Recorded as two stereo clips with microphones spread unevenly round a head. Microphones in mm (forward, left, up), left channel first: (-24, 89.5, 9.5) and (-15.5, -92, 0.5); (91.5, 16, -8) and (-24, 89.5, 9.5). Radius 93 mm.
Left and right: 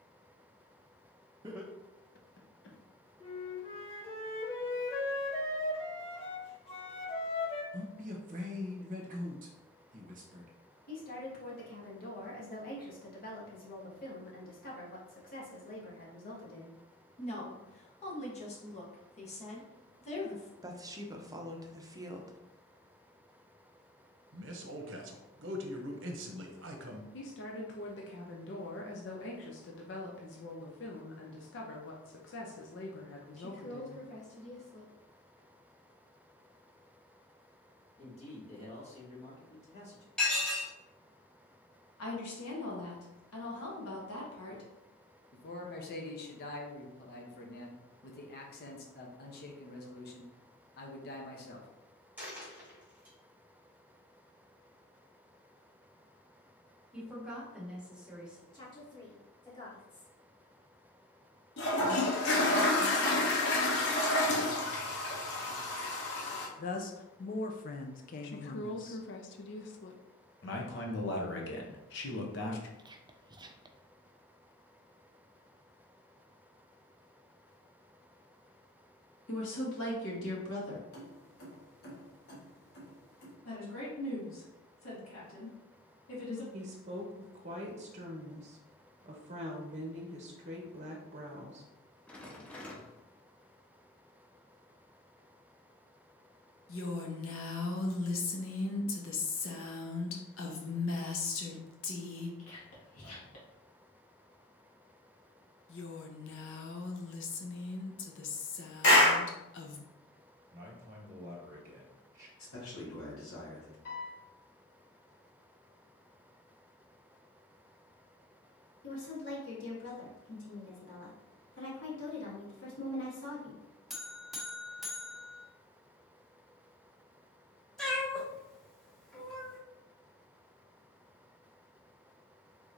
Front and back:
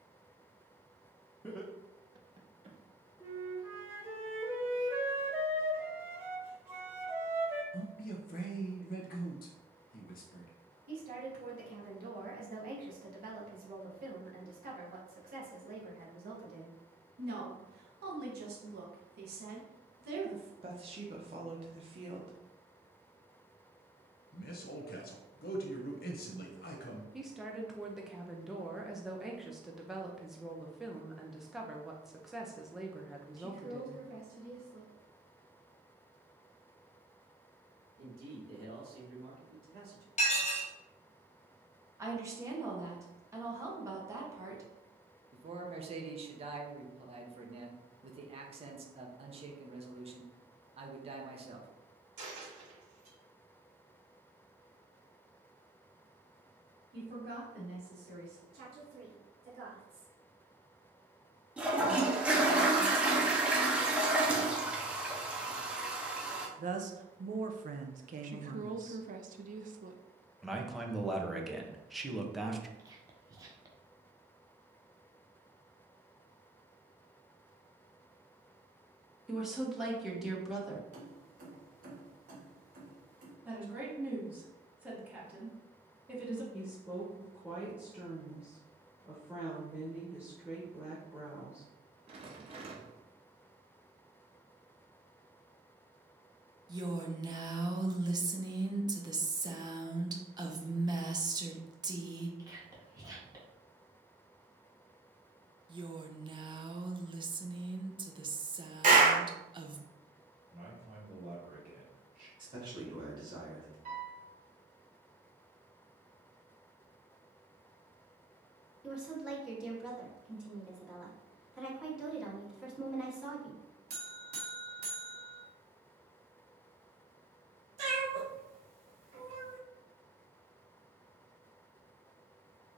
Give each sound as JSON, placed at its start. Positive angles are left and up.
{"t": 1.4, "sound": "laughter", "azimuth_deg": -70, "distance_m": 0.6}
{"t": 3.2, "sound": "a flute", "azimuth_deg": 100, "distance_m": 1.0}
{"t": 7.7, "sound": "a man speaking", "azimuth_deg": -40, "distance_m": 1.0}
{"t": 10.9, "sound": "a woman speaking", "azimuth_deg": 135, "distance_m": 1.8}
{"t": 17.2, "sound": "a woman speaking", "azimuth_deg": 150, "distance_m": 1.2}
{"t": 20.6, "sound": "a woman speaking", "azimuth_deg": -155, "distance_m": 0.7}
{"t": 24.3, "sound": "a man speaking", "azimuth_deg": -60, "distance_m": 0.8}
{"t": 27.1, "sound": "a woman speaking", "azimuth_deg": 60, "distance_m": 0.7}
{"t": 33.4, "sound": "a woman speaking", "azimuth_deg": 145, "distance_m": 1.0}
{"t": 38.0, "sound": "a man speaking", "azimuth_deg": 145, "distance_m": 2.0}
{"t": 40.2, "sound": "dishes clattering", "azimuth_deg": 5, "distance_m": 1.1}
{"t": 42.0, "sound": "a woman speaking", "azimuth_deg": 80, "distance_m": 1.5}
{"t": 45.3, "sound": "a man speaking", "azimuth_deg": 105, "distance_m": 0.9}
{"t": 52.2, "sound": "a dropped coin", "azimuth_deg": -170, "distance_m": 2.0}
{"t": 56.9, "sound": "a woman speaking", "azimuth_deg": -170, "distance_m": 1.7}
{"t": 58.5, "sound": "a woman speaking", "azimuth_deg": 160, "distance_m": 2.5}
{"t": 61.6, "sound": "a toilet flushing", "azimuth_deg": 70, "distance_m": 1.0}
{"t": 66.6, "sound": "a woman speaking", "azimuth_deg": 130, "distance_m": 0.5}
{"t": 68.2, "sound": "a woman speaking", "azimuth_deg": 120, "distance_m": 0.5}
{"t": 70.4, "sound": "a man speaking", "azimuth_deg": 60, "distance_m": 0.9}
{"t": 72.8, "sound": "whispering", "azimuth_deg": -140, "distance_m": 0.5}
{"t": 79.3, "sound": "a woman speaking", "azimuth_deg": 60, "distance_m": 1.7}
{"t": 80.9, "sound": "keys jangling", "azimuth_deg": 130, "distance_m": 1.5}
{"t": 83.5, "sound": "a woman speaking", "azimuth_deg": 70, "distance_m": 2.0}
{"t": 86.5, "sound": "a woman speaking", "azimuth_deg": -125, "distance_m": 0.9}
{"t": 92.1, "sound": "a rattle", "azimuth_deg": 170, "distance_m": 0.7}
{"t": 96.7, "sound": "a woman speaking", "azimuth_deg": 85, "distance_m": 1.1}
{"t": 102.4, "sound": "whispering", "azimuth_deg": 85, "distance_m": 1.9}
{"t": 105.7, "sound": "a woman speaking", "azimuth_deg": 90, "distance_m": 0.8}
{"t": 108.8, "sound": "a clap", "azimuth_deg": 115, "distance_m": 1.8}
{"t": 110.5, "sound": "a man speaking", "azimuth_deg": -160, "distance_m": 1.6}
{"t": 112.4, "sound": "a man speaking", "azimuth_deg": 90, "distance_m": 1.8}
{"t": 113.8, "sound": "a piano", "azimuth_deg": 135, "distance_m": 2.0}
{"t": 118.8, "sound": "a woman speaking", "azimuth_deg": 60, "distance_m": 2.0}
{"t": 123.9, "sound": "a buzzer", "azimuth_deg": -175, "distance_m": 0.9}
{"t": 127.8, "sound": "a cat meowing", "azimuth_deg": 175, "distance_m": 1.4}